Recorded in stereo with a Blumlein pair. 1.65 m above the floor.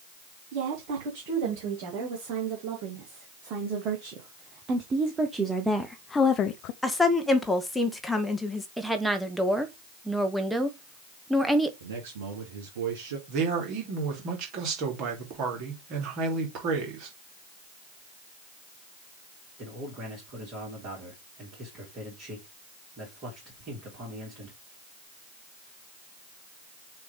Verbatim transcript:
Yet that which drew them to each other was signs of loveliness, signs of virtue, and these virtues are there, however eclipsed. A sudden impulse seemed to come into his... It had neither door, nor window, nor any... The next moment his voice shook. They are eaten with much gusto by the party, and highly praised. Then old Grannis put his arm about her, and kissed her faded cheek, that flushed pink upon the instant.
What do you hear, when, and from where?
0.5 s a woman speaking: 50° right, 3.5 m; by 6.7 s 40° left, 0.7 m
6.8 s a woman speaking: 5° left, 1.4 m
8.8 s a woman speaking: 5° right, 1.2 m
11.8 s a man speaking: 55° right, 3 m
13.3 s a man speaking: 40° right, 3 m
19.6 s a man speaking: 35° right, 3.5 m